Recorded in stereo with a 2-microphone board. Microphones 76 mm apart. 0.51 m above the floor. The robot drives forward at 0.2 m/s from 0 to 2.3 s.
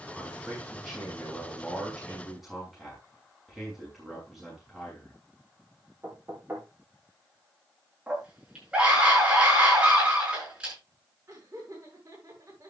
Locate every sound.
0.1 s a man speaking: centre (ahead or behind), 5.5 m
6.0 s knocking: 30° right (ahead or behind), 8 m
8.1 s a scream: 15° right (ahead or behind), 7 m
11.3 s laughter: 30° right (ahead or behind), 7 m